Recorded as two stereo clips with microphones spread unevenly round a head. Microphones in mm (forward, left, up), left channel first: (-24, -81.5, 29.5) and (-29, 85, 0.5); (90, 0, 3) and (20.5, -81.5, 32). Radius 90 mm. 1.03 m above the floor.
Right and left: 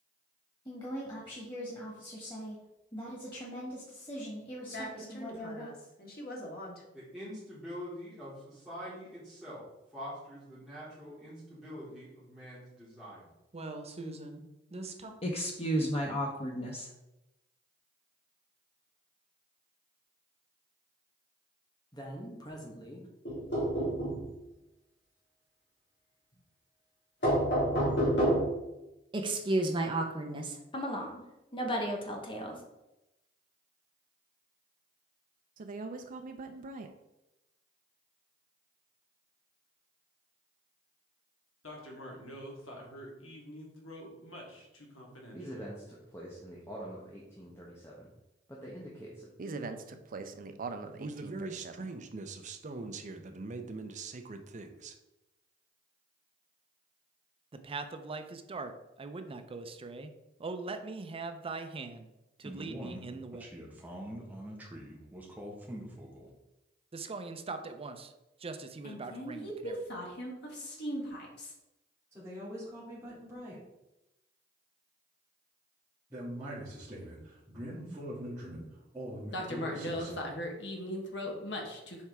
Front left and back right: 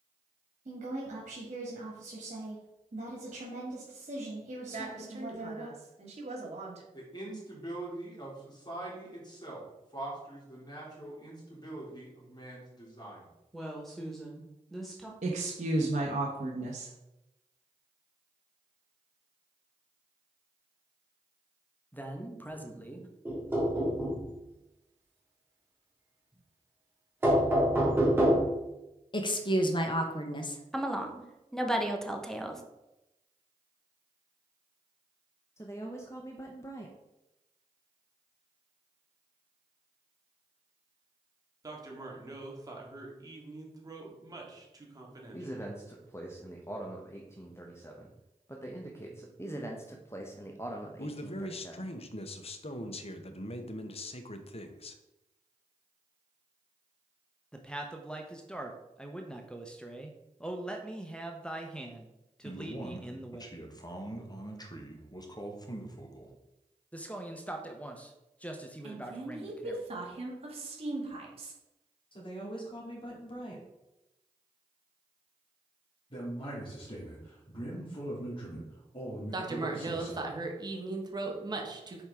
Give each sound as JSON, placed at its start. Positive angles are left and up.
{"t": 0.7, "sound": "a woman speaking", "azimuth_deg": -150, "distance_m": 1.7}
{"t": 4.7, "sound": "a woman speaking", "azimuth_deg": -115, "distance_m": 1.9}
{"t": 6.9, "sound": "a man speaking", "azimuth_deg": 5, "distance_m": 3.5}
{"t": 13.5, "sound": "a woman speaking", "azimuth_deg": 130, "distance_m": 1.1}
{"t": 15.2, "sound": "a woman speaking", "azimuth_deg": -145, "distance_m": 0.9}
{"t": 21.9, "sound": "a man speaking", "azimuth_deg": -20, "distance_m": 1.3}
{"t": 23.2, "sound": "knocking", "azimuth_deg": -60, "distance_m": 2.5}
{"t": 29.1, "sound": "a woman speaking", "azimuth_deg": 40, "distance_m": 1.0}
{"t": 30.7, "sound": "a woman speaking", "azimuth_deg": -25, "distance_m": 1.1}
{"t": 35.6, "sound": "a woman speaking", "azimuth_deg": 105, "distance_m": 0.6}
{"t": 41.6, "sound": "a man speaking", "azimuth_deg": -75, "distance_m": 1.9}
{"t": 45.3, "sound": "a man speaking", "azimuth_deg": -10, "distance_m": 1.0}
{"t": 49.4, "sound": "a man speaking", "azimuth_deg": 115, "distance_m": 0.7}
{"t": 51.0, "sound": "a man speaking", "azimuth_deg": 50, "distance_m": 0.8}
{"t": 57.5, "sound": "a man speaking", "azimuth_deg": 110, "distance_m": 0.7}
{"t": 62.4, "sound": "a man speaking", "azimuth_deg": 15, "distance_m": 1.3}
{"t": 66.9, "sound": "a man speaking", "azimuth_deg": 105, "distance_m": 0.7}
{"t": 68.8, "sound": "a woman speaking", "azimuth_deg": -105, "distance_m": 2.0}
{"t": 72.1, "sound": "a woman speaking", "azimuth_deg": 20, "distance_m": 2.5}
{"t": 76.1, "sound": "a man speaking", "azimuth_deg": 20, "distance_m": 2.5}
{"t": 79.3, "sound": "a man speaking", "azimuth_deg": -80, "distance_m": 1.4}